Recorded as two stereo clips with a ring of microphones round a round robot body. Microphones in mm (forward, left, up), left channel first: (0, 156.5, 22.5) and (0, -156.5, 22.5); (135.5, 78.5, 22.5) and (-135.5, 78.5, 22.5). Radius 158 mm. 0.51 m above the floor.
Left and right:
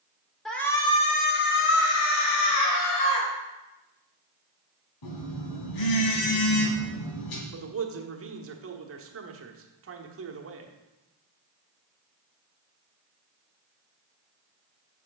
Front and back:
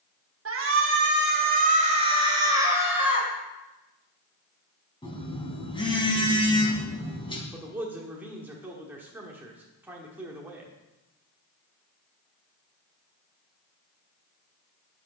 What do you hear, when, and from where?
0.5 s a shout: straight behind, 1.9 m; by 3.3 s 95° left, 3.5 m
5.0 s a phone buzzing: 70° left, 2.5 m
7.5 s a man speaking: 100° right, 1.3 m